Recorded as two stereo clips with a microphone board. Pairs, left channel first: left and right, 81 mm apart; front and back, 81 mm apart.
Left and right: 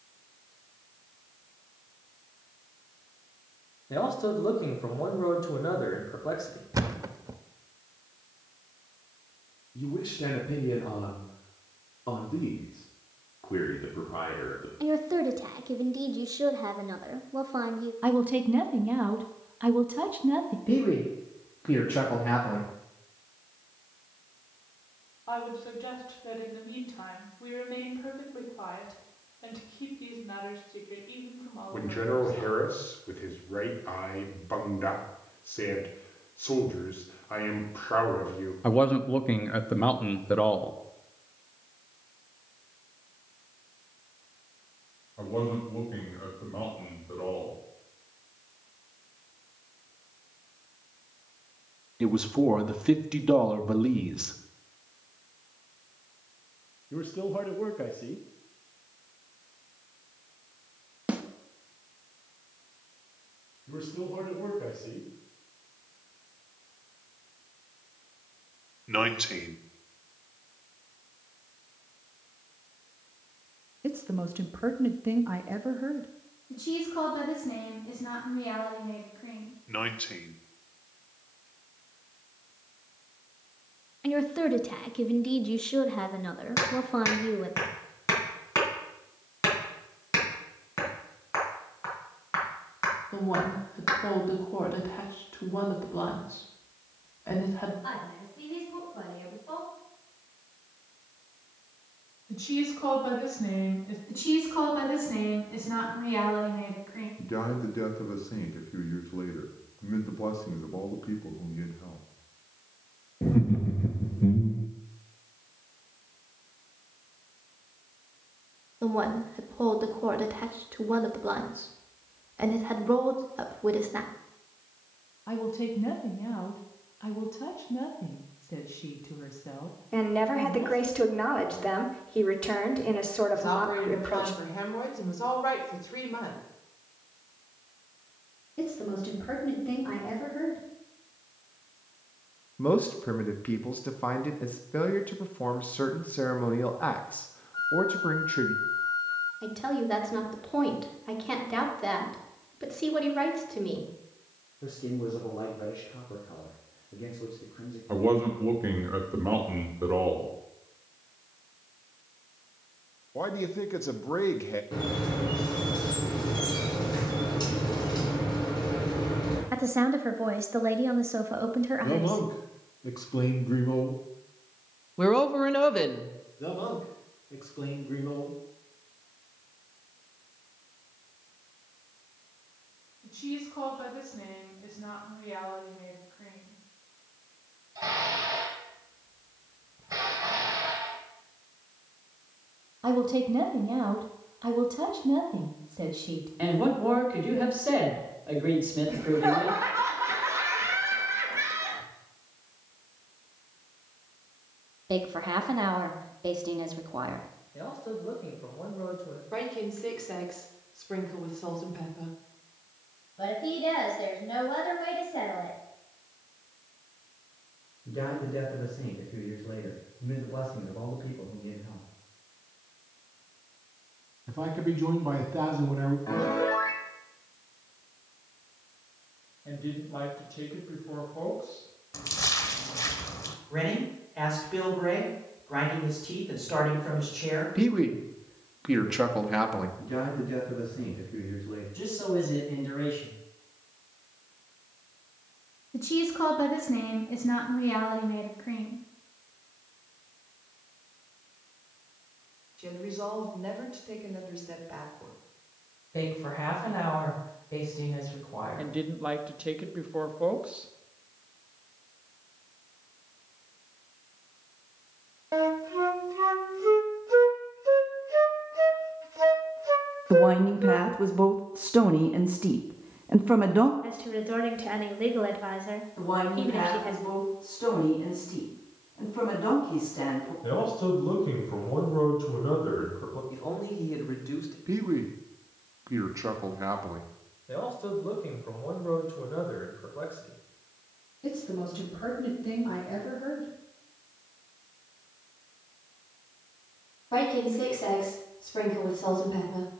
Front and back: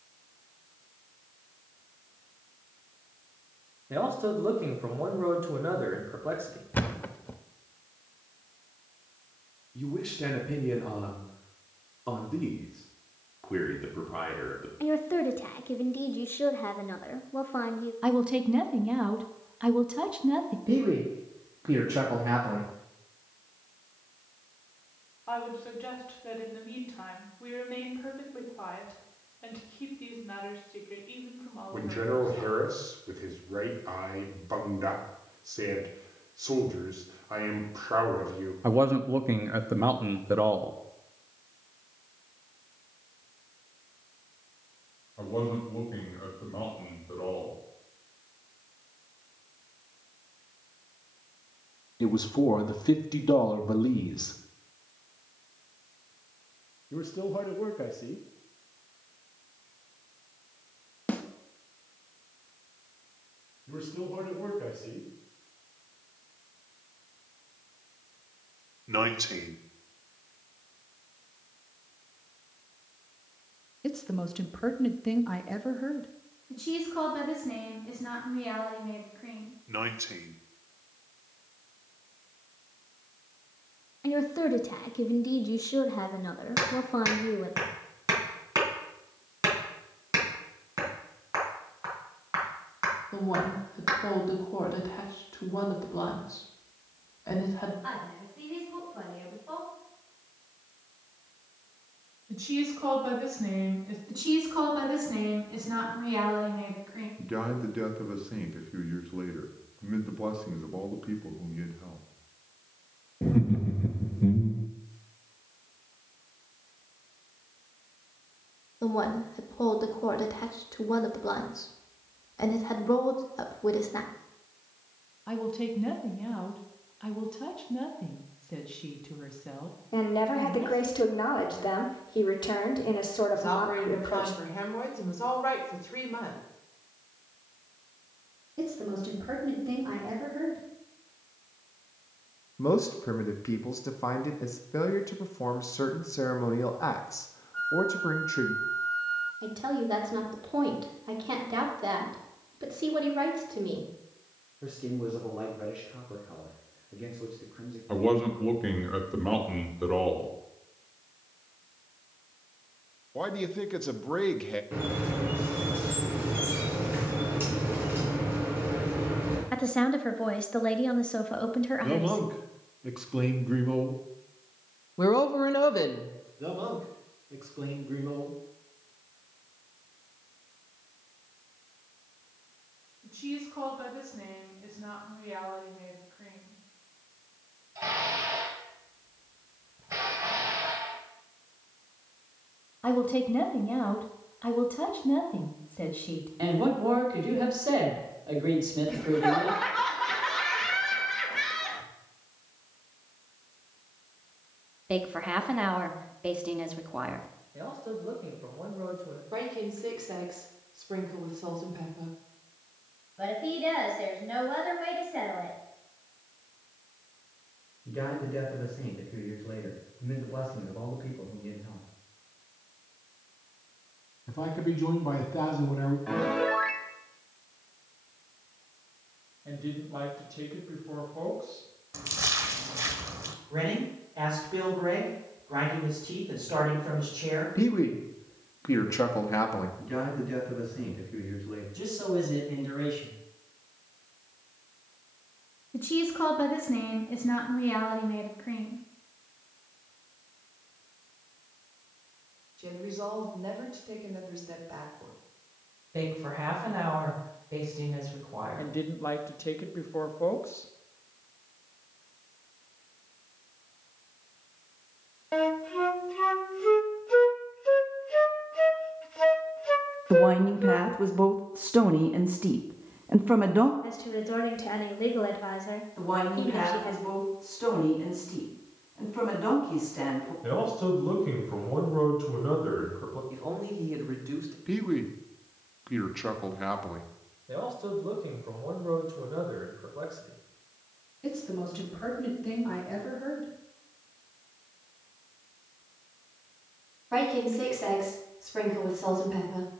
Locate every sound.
3.9 s a man speaking: 125° left, 1.5 m
6.7 s a thud: 60° right, 0.6 m
9.8 s a man speaking: 85° left, 1.1 m
14.8 s a woman speaking: 55° right, 0.8 m
18.0 s a woman speaking: 125° right, 0.8 m
20.7 s a man speaking: 145° left, 1.2 m
25.3 s a woman speaking: 70° left, 2.5 m
31.7 s a man speaking: 150° left, 1.8 m
38.6 s a man speaking: 150° left, 0.6 m
45.2 s a man speaking: 40° left, 3 m
52.0 s a man speaking: 10° right, 0.8 m
56.9 s a man speaking: 25° left, 0.7 m
61.1 s a snare drum: 40° right, 0.7 m
63.7 s a man speaking: 70° left, 4 m
68.9 s a man speaking: 170° right, 0.7 m
73.8 s a woman speaking: 80° right, 0.7 m
76.5 s a woman speaking: 85° left, 1.8 m
79.7 s a man speaking: 155° left, 0.7 m
84.0 s a woman speaking: 15° left, 0.8 m
86.6 s hammering: 140° left, 4 m
93.1 s a woman speaking: 40° left, 1.8 m
97.8 s a woman speaking: 100° left, 4 m
102.3 s a woman speaking: 135° left, 4 m
104.1 s a woman speaking: 145° left, 4.5 m
107.2 s a man speaking: 105° left, 1.3 m
113.2 s laughter: 60° left, 0.6 m
118.8 s a woman speaking: 30° right, 1.0 m
125.3 s a woman speaking: 75° left, 1.0 m
129.9 s a woman speaking: 10° left, 1.7 m
133.3 s a woman speaking: 55° left, 2.0 m
138.6 s a woman speaking: 155° left, 2.5 m
142.6 s a man speaking: 30° left, 0.7 m
147.5 s a flute: 75° left, 1.4 m
149.4 s a woman speaking: 175° left, 1.8 m
154.6 s a man speaking: 100° left, 1.6 m
157.9 s a man speaking: 95° right, 1.2 m
163.2 s a man speaking: 75° left, 0.7 m
164.7 s a squeak: 120° left, 3.5 m
169.5 s a woman speaking: 70° right, 0.8 m
171.8 s a man speaking: 100° left, 1.1 m
175.0 s a woman speaking: 10° left, 0.7 m
176.4 s a man speaking: 135° left, 2 m
183.0 s a woman speaking: 130° left, 4.5 m
187.8 s dishes clattering: 135° right, 2 m
192.8 s a woman speaking: 65° right, 1.0 m
196.4 s a man speaking: 160° right, 2.5 m
198.9 s laughter: 85° right, 1.2 m
204.9 s a woman speaking: 105° right, 0.9 m
207.5 s a man speaking: 140° left, 3.5 m
209.3 s a woman speaking: 175° left, 2.5 m
213.2 s a woman speaking: 105° left, 4 m
217.8 s a man speaking: 70° left, 2.5 m
224.3 s a man speaking: 30° right, 1.2 m
226.1 s a piano: 80° left, 0.8 m
229.4 s a woman speaking: 140° left, 4 m
231.9 s a splash: 135° left, 0.9 m
233.5 s a man speaking: straight behind, 3 m
237.6 s a man speaking: 5° right, 1.0 m
239.8 s a man speaking: 80° left, 4.5 m
241.7 s a man speaking: 140° left, 5 m
245.7 s a woman speaking: 50° left, 1.2 m
252.6 s a woman speaking: 165° right, 3 m
255.9 s a woman speaking: 135° left, 3.5 m
258.6 s a woman speaking: 20° right, 0.8 m
265.3 s a flute: 75° right, 0.7 m
270.1 s a woman speaking: 140° right, 0.6 m
273.8 s a woman speaking: 25° right, 1.2 m
276.0 s a woman speaking: 90° left, 5 m
280.4 s a man speaking: 100° left, 3.5 m
283.3 s a man speaking: 135° left, 1.8 m
284.7 s a man speaking: 90° right, 0.9 m
287.5 s a man speaking: 155° left, 2.5 m
291.2 s a woman speaking: 80° left, 5 m
297.1 s a woman speaking: 95° left, 4.5 m